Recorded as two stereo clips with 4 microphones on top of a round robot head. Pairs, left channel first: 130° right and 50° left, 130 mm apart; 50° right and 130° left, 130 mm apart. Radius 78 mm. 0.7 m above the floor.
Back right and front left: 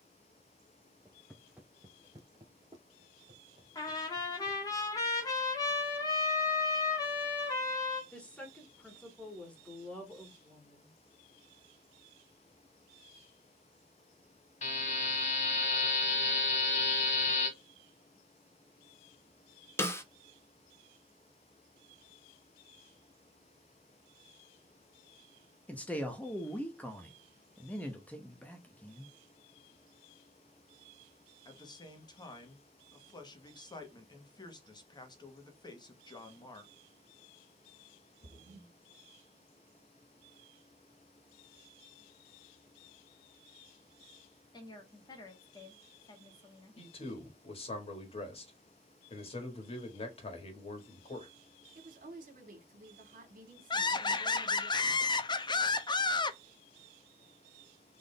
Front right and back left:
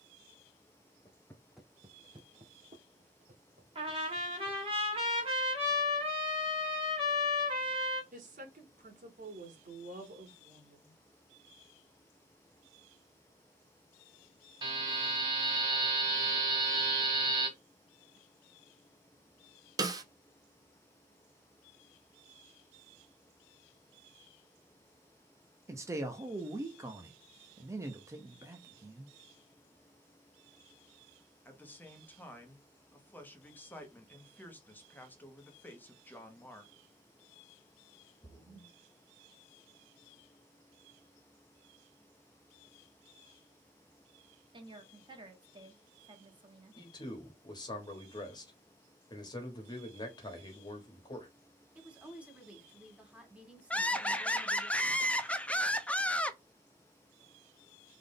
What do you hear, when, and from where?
1.1 s footsteps: 60° right, 0.7 m; by 4.6 s 105° left, 2.0 m
3.8 s a trumpet: 170° left, 2.0 m
8.1 s a woman speaking: 150° left, 2.0 m
14.6 s a buzzer: 170° right, 1.6 m
19.8 s a snare drum: 170° left, 0.9 m
25.7 s a man speaking: 165° left, 0.8 m
31.4 s a man speaking: 115° right, 1.3 m
38.2 s a splash: 60° left, 1.9 m
44.5 s a woman speaking: 175° left, 1.5 m
46.8 s a man speaking: 100° right, 1.7 m
51.8 s a woman speaking: 50° left, 1.8 m
53.7 s laughter: 120° right, 0.7 m